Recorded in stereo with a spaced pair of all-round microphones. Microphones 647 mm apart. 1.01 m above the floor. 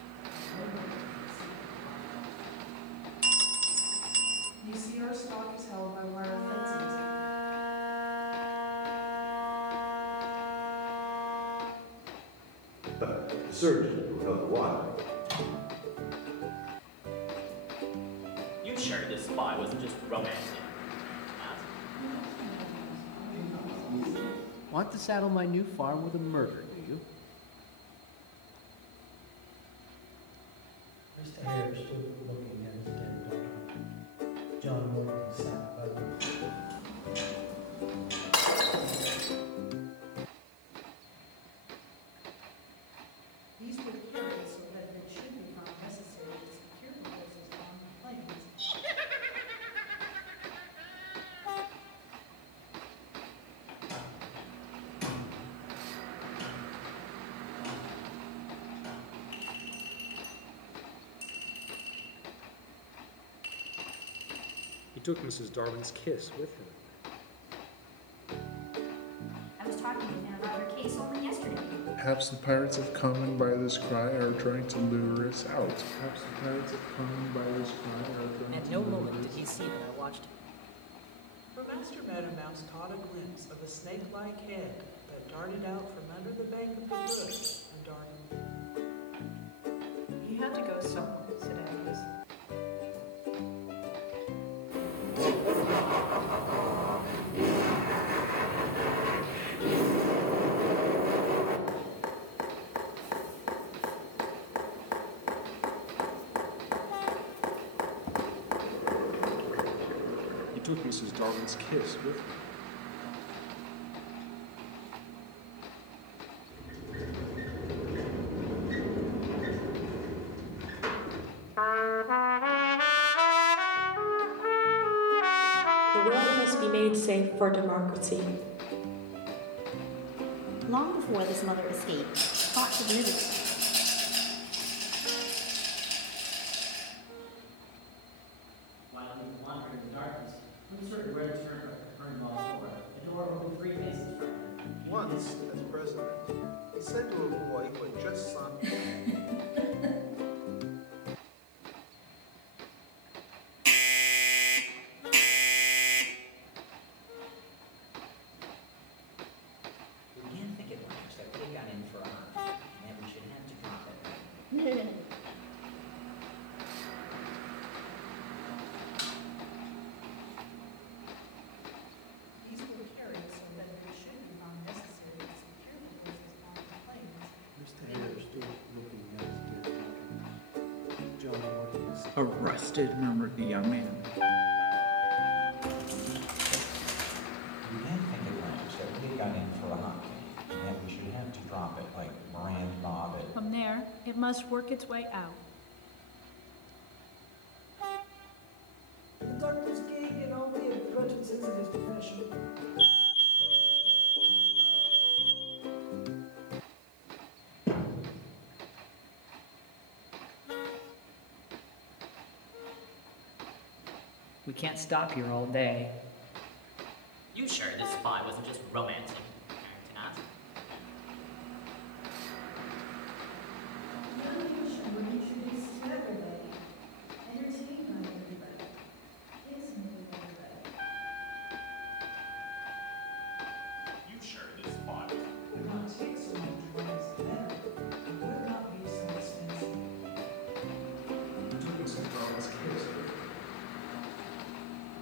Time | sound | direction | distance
0.3 | a man speaking | 15° right (ahead or behind) | 8 m
3.2 | a bell | 30° right (ahead or behind) | 0.6 m
4.6 | a woman speaking | centre (ahead or behind) | 6.5 m
6.2 | a flute | 75° left (ahead or behind) | 1.8 m
13.0 | a man speaking | 15° right (ahead or behind) | 3 m
15.2 | a microwave | 20° right (ahead or behind) | 3 m
18.6 | a man speaking | centre (ahead or behind) | 4.5 m
22.0 | a woman speaking | 25° right (ahead or behind) | 7 m
23.3 | a man speaking | 50° right (ahead or behind) | 5.5 m
24.7 | a man speaking | 45° left (ahead or behind) | 0.5 m
31.1 | a man speaking | 55° right (ahead or behind) | 3.5 m
36.1 | ticking | 15° left (ahead or behind) | 6 m
38.3 | breaking glass | 35° left (ahead or behind) | 1.8 m
43.6 | a woman speaking | 25° right (ahead or behind) | 4.5 m
48.6 | laughter | 60° right (ahead or behind) | 1.3 m
53.9 | an alarm clock | centre (ahead or behind) | 7.5 m
59.3 | a clink | 45° right (ahead or behind) | 5.5 m
65.0 | a man speaking | 20° left (ahead or behind) | 0.6 m
69.6 | a woman speaking | 35° left (ahead or behind) | 5 m
72.0 | a man speaking | 15° left (ahead or behind) | 0.8 m
75.9 | a man speaking | 20° left (ahead or behind) | 1.1 m
78.5 | a man speaking | 80° right | 0.9 m
81.6 | a woman speaking | 80° right | 3 m
87.1 | a squeak | 15° left (ahead or behind) | 4 m
90.2 | a woman speaking | 80° left | 2.5 m
94.7 | laughter | 15° right (ahead or behind) | 2.5 m
101.7 | dripping | 30° left (ahead or behind) | 1.5 m
108.6 | boiling | 30° left (ahead or behind) | 3 m
110.5 | a man speaking | 40° right (ahead or behind) | 1.1 m
116.5 | a sliding door | 5° right (ahead or behind) | 3 m
120.2 | an explosion | 5° right (ahead or behind) | 5 m
121.6 | a trumpet | 70° left (ahead or behind) | 0.7 m
125.9 | a woman speaking | 10° right (ahead or behind) | 2.5 m
130.7 | a woman speaking | 30° right (ahead or behind) | 1.4 m
132.1 | a rattle | 10° left (ahead or behind) | 7 m
138.9 | a man speaking | 30° right (ahead or behind) | 4.5 m
144.8 | a man speaking | 75° left (ahead or behind) | 2.5 m
148.6 | a giggle | 10° right (ahead or behind) | 6 m
153.7 | an alarm | 35° right (ahead or behind) | 0.7 m
160.2 | a man speaking | 10° left (ahead or behind) | 4.5 m
164.5 | laughter | 50° right (ahead or behind) | 0.6 m
169.0 | a snare drum | 25° right (ahead or behind) | 5.5 m
172.4 | a woman speaking | 35° left (ahead or behind) | 3.5 m
177.6 | a man speaking | 40° right (ahead or behind) | 1.4 m
182.2 | a woman speaking | 15° right (ahead or behind) | 1.0 m
184.2 | a trumpet | 55° left (ahead or behind) | 0.8 m
185.6 | tearing paper | 45° right (ahead or behind) | 3 m
187.6 | a man speaking | 75° left (ahead or behind) | 3 m
193.3 | a woman speaking | 30° left (ahead or behind) | 0.6 m
199.2 | a man speaking | 65° right (ahead or behind) | 1.6 m
202.8 | a fire alarm | 30° left (ahead or behind) | 1.7 m
207.7 | a thud | 5° left (ahead or behind) | 8.5 m
214.5 | a man speaking | 15° left (ahead or behind) | 0.9 m
217.3 | a man speaking | 75° right (ahead or behind) | 2.5 m
224.1 | a woman speaking | 20° left (ahead or behind) | 6 m
230.8 | a trumpet | 60° left (ahead or behind) | 2.5 m
234.1 | a man speaking | centre (ahead or behind) | 5.5 m
235.4 | a woman speaking | 25° left (ahead or behind) | 4.5 m
241.5 | a man speaking | 15° left (ahead or behind) | 7.5 m